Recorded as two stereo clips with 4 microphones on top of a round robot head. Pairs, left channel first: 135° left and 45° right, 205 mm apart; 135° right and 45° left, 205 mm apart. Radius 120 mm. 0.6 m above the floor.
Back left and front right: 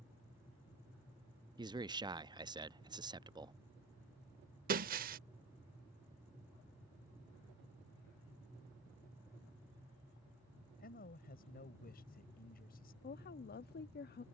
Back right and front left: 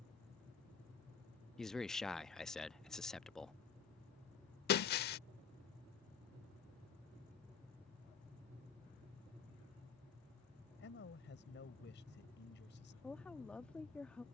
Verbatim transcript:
He's very shy, I said, and susceptible. Emma has no wish to injure society. Oh, how lovely your home.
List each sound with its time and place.
1.6 s a man speaking: 55° right
4.7 s breaking glass: 95° right
10.8 s a man speaking: 175° right
13.0 s a woman speaking: 140° left